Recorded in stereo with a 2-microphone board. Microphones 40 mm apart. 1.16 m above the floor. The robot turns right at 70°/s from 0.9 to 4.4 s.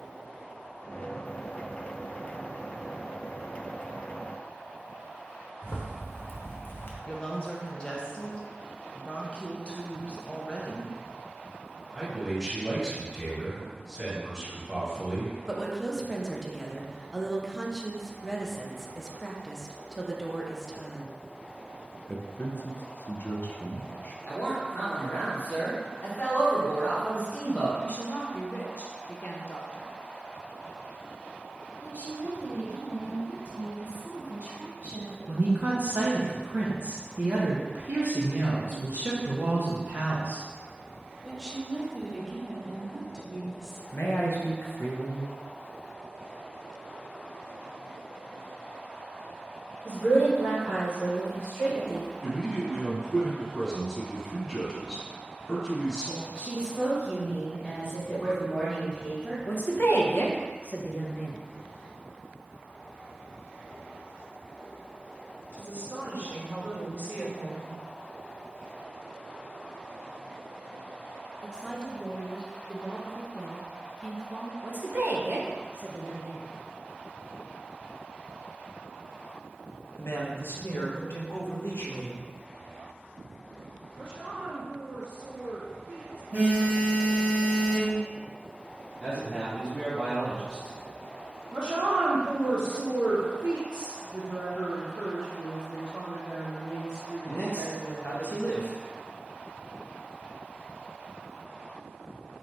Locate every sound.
5.6 s a zipper: 65° left (ahead or behind), 0.5 m
7.1 s a woman speaking: 25° left (ahead or behind), 0.7 m
11.9 s a man speaking: 5° right (ahead or behind), 1.5 m
15.5 s a woman speaking: centre (ahead or behind), 0.6 m
22.1 s a man speaking: 50° left (ahead or behind), 0.5 m
24.3 s a man speaking: 45° left (ahead or behind), 1.1 m
27.8 s a woman speaking: 45° left (ahead or behind), 0.6 m
31.8 s a woman speaking: 45° right (ahead or behind), 1.6 m
35.3 s a woman speaking: 45° right (ahead or behind), 0.7 m
41.2 s a woman speaking: centre (ahead or behind), 1.1 m
43.9 s a man speaking: 85° left, 0.5 m
49.9 s a woman speaking: 60° right (ahead or behind), 1.1 m
52.2 s a man speaking: 5° left (ahead or behind), 1.8 m
56.4 s a woman speaking: 20° left (ahead or behind), 1.4 m
59.5 s a woman speaking: 55° left (ahead or behind), 0.6 m
65.5 s a woman speaking: 55° right (ahead or behind), 1.8 m
71.4 s a woman speaking: 25° left (ahead or behind), 0.6 m
74.6 s a woman speaking: 55° right (ahead or behind), 0.7 m
80.0 s a man speaking: 90° left, 0.7 m
84.0 s a woman speaking: 35° right (ahead or behind), 1.6 m
86.3 s a phone buzzing: 45° right (ahead or behind), 1.3 m
89.0 s a man speaking: 5° right (ahead or behind), 0.8 m
91.5 s a woman speaking: 45° right (ahead or behind), 0.9 m
97.3 s a man speaking: 55° left (ahead or behind), 0.9 m